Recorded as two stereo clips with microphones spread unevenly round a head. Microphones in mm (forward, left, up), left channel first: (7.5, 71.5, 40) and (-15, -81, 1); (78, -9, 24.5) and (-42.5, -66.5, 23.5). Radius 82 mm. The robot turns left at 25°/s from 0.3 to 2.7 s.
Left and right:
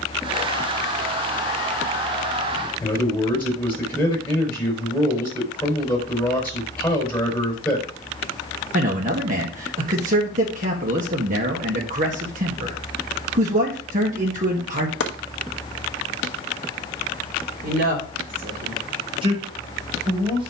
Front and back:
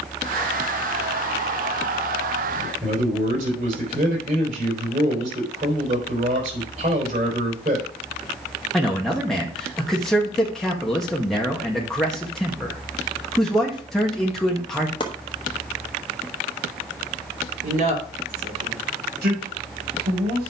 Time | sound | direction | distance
2.8 | a man speaking | 160° left | 4 m
8.7 | a man speaking | 60° right | 1.8 m
15.0 | chopping | 90° left | 1.2 m
17.6 | a woman speaking | 135° right | 3.5 m
19.2 | a man speaking | 160° right | 5.5 m